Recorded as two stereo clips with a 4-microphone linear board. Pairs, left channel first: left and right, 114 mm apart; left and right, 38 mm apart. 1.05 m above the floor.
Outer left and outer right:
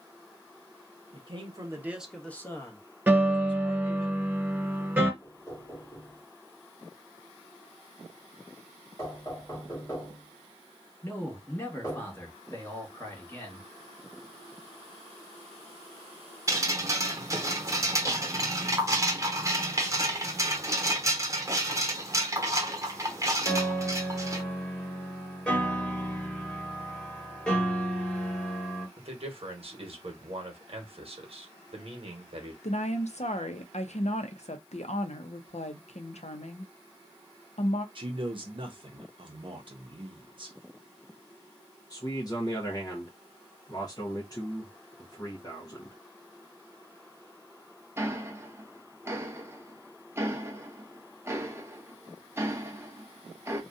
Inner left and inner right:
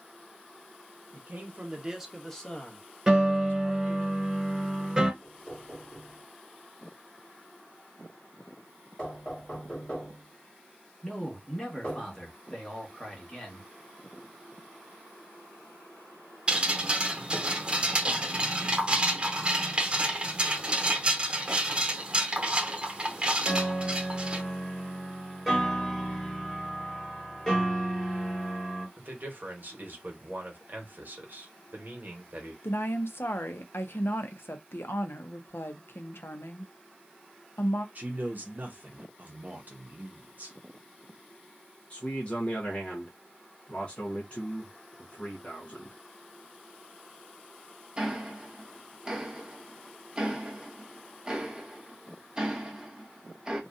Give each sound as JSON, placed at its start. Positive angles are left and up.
{"t": 1.1, "sound": "a man speaking", "side_deg": -50, "distance_m": 0.8}
{"t": 3.1, "sound": "a piano", "side_deg": -15, "distance_m": 1.6}
{"t": 5.2, "sound": "knocking", "side_deg": 30, "distance_m": 1.2}
{"t": 11.0, "sound": "a man speaking", "side_deg": 20, "distance_m": 1.1}
{"t": 16.5, "sound": "dripping", "side_deg": -25, "distance_m": 0.8}
{"t": 23.5, "sound": "a piano", "side_deg": 10, "distance_m": 1.2}
{"t": 29.0, "sound": "a man speaking", "side_deg": -55, "distance_m": 0.9}
{"t": 32.6, "sound": "a woman speaking", "side_deg": 80, "distance_m": 0.5}
{"t": 38.0, "sound": "a man speaking", "side_deg": -45, "distance_m": 0.7}
{"t": 41.9, "sound": "a man speaking", "side_deg": 35, "distance_m": 0.7}
{"t": 48.0, "sound": "ticking", "side_deg": -25, "distance_m": 0.5}